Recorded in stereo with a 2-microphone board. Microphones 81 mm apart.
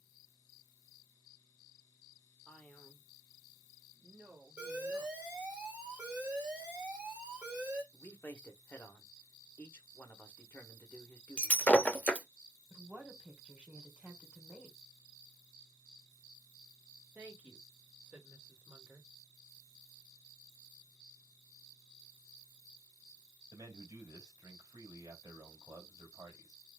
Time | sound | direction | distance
2.5 | a man speaking | 15° left (ahead or behind) | 0.9 m
4.6 | an alarm | 20° right (ahead or behind) | 2 m
7.9 | a man speaking | 25° left (ahead or behind) | 1.0 m
11.4 | breaking glass | 20° left (ahead or behind) | 0.6 m
12.7 | a woman speaking | 15° right (ahead or behind) | 1.7 m
17.1 | a woman speaking | 25° right (ahead or behind) | 1.0 m
23.5 | a man speaking | 50° right (ahead or behind) | 2 m